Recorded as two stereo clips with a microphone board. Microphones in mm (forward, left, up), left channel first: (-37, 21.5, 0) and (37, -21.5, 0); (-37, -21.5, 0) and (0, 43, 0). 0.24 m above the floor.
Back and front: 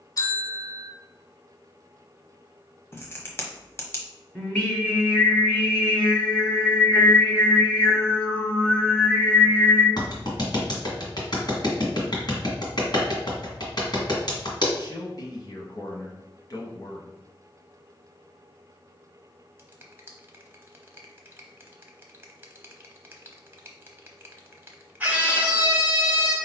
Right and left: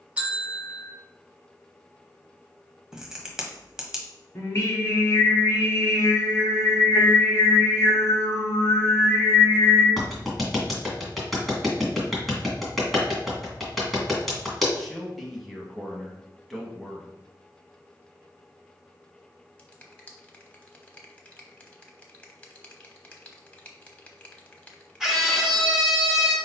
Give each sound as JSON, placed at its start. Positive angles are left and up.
{"t": 0.2, "sound": "a bell", "azimuth_deg": 130, "distance_m": 1.6}
{"t": 2.9, "sound": "a crack", "azimuth_deg": 135, "distance_m": 1.0}
{"t": 4.3, "sound": "singing", "azimuth_deg": -145, "distance_m": 1.1}
{"t": 10.0, "sound": "a clap", "azimuth_deg": 150, "distance_m": 1.7}
{"t": 14.7, "sound": "a man speaking", "azimuth_deg": 155, "distance_m": 1.4}
{"t": 19.6, "sound": "a finger snap", "azimuth_deg": -65, "distance_m": 0.9}
{"t": 25.0, "sound": "a scream", "azimuth_deg": -5, "distance_m": 1.3}